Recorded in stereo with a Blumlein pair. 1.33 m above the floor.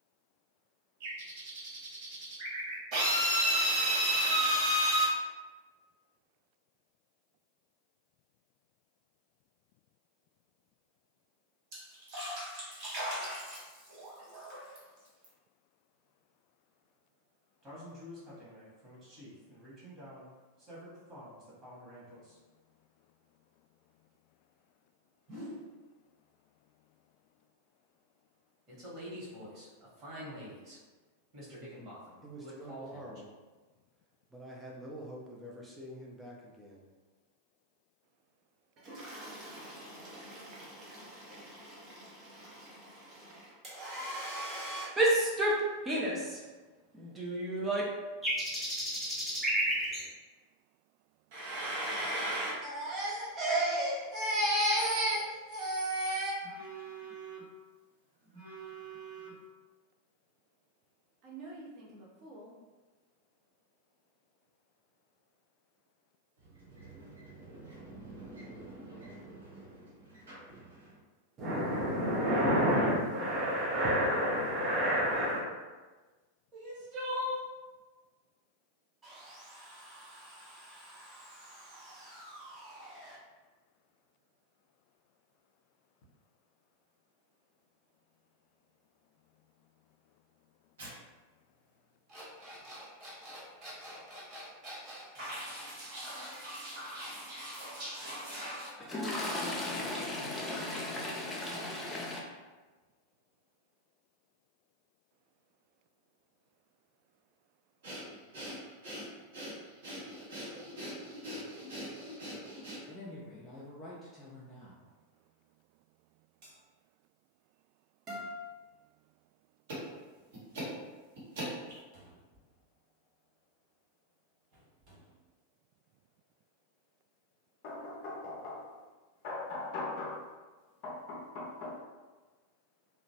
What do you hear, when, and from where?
1.0 s a bird: 55° right, 0.7 m
2.9 s a drill: 40° right, 1.5 m
11.7 s a splash: 40° right, 1.5 m
17.6 s a man speaking: 25° right, 1.3 m
25.3 s a whoosh: 35° right, 1.5 m
28.7 s a man speaking: 35° right, 1.3 m
32.2 s a man speaking: 10° right, 0.6 m
38.8 s a toilet flushing: 35° right, 0.7 m
43.6 s a hair dryer: 25° right, 1.1 m
45.0 s a shout: 15° right, 0.5 m
48.2 s a bird: 5° right, 0.8 m
51.3 s frying: 50° right, 0.7 m
52.6 s a baby crying: 35° right, 0.7 m
56.4 s a phone buzzing: 60° right, 1.0 m
61.2 s a woman speaking: 35° right, 0.8 m
66.4 s a sliding door: 65° right, 1.2 m
71.4 s breathing: 25° right, 0.7 m
76.5 s crying: 35° right, 1.2 m
79.0 s sawing: 15° right, 0.8 m
86.0 s ticking: 45° left, 0.9 m
90.8 s tearing paper: 60° right, 1.1 m
92.1 s an alarm clock: 25° right, 1.2 m
95.2 s dripping: 40° right, 1.4 m
98.8 s a toilet flushing: 15° left, 0.5 m
107.8 s breathing: 60° right, 1.3 m
112.9 s a woman speaking: 15° left, 0.5 m
116.4 s a bell: 45° right, 1.2 m
118.1 s a guitar: 25° right, 1.3 m
119.7 s ticking: 55° right, 1.1 m
121.9 s a cupboard door: 40° right, 1.6 m
127.6 s knocking: 40° left, 0.6 m